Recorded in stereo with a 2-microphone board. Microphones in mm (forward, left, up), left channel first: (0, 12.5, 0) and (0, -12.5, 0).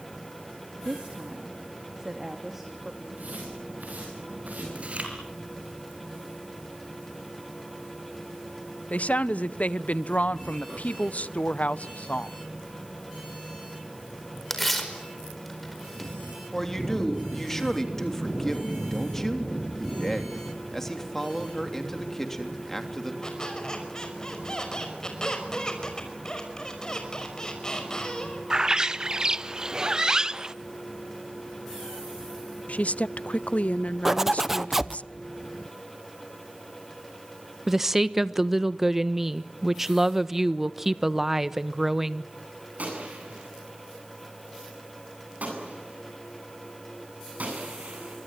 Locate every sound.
0.8 s a woman speaking: 50° right (ahead or behind), 2.5 m; by 2.9 s 5° right (ahead or behind), 2.5 m
3.0 s footsteps: 75° right (ahead or behind), 7 m; by 4.7 s 80° right, 9 m
4.8 s chewing: 60° right (ahead or behind), 6.5 m
8.9 s a woman speaking: 65° left (ahead or behind), 1.0 m
14.5 s tearing paper: 5° left (ahead or behind), 5 m
16.5 s a man speaking: 15° left (ahead or behind), 3 m
23.2 s a squeak: 30° left (ahead or behind), 5.5 m
28.5 s a bird: 25° right (ahead or behind), 0.6 m
32.7 s a woman speaking: 60° left (ahead or behind), 0.6 m
34.0 s a zipper: 10° right (ahead or behind), 0.9 m
37.7 s a woman speaking: 10° right (ahead or behind), 1.2 m
42.8 s a gunshot: 70° right (ahead or behind), 9 m